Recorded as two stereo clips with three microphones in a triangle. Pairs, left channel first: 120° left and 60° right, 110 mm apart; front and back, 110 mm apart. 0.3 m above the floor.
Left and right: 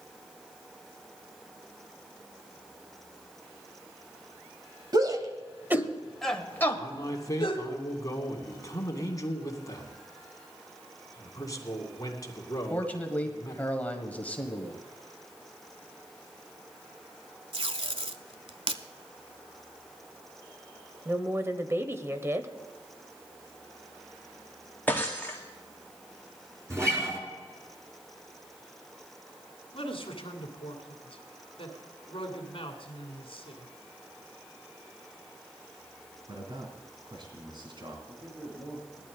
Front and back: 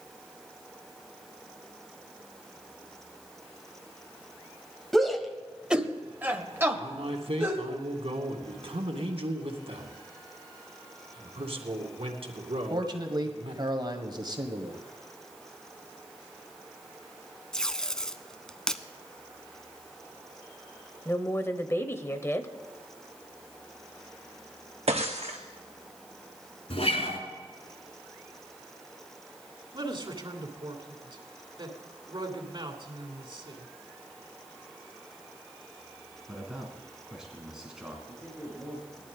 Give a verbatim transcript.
On my faith I will go and become an angel with them. And Percival went to the road. Fortunately, Caroline was a single woman. No more than the baby here did. Let us return to Portland, that rugged mountain in the city. What about? Questioned Missus Joplin.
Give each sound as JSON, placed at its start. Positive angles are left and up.
{"t": 4.9, "sound": "a shout", "azimuth_deg": -90, "distance_m": 1.6}
{"t": 6.7, "sound": "a man speaking", "azimuth_deg": 170, "distance_m": 2.0}
{"t": 12.7, "sound": "a man speaking", "azimuth_deg": -170, "distance_m": 1.8}
{"t": 17.5, "sound": "tape being pulled", "azimuth_deg": -85, "distance_m": 0.6}
{"t": 21.1, "sound": "a woman speaking", "azimuth_deg": -30, "distance_m": 1.0}
{"t": 24.9, "sound": "breaking glass", "azimuth_deg": -165, "distance_m": 2.0}
{"t": 26.7, "sound": "a guitar", "azimuth_deg": 5, "distance_m": 3.0}
{"t": 29.7, "sound": "a man speaking", "azimuth_deg": 145, "distance_m": 2.5}
{"t": 36.3, "sound": "a man speaking", "azimuth_deg": -95, "distance_m": 3.0}
{"t": 38.1, "sound": "a man speaking", "azimuth_deg": -95, "distance_m": 7.5}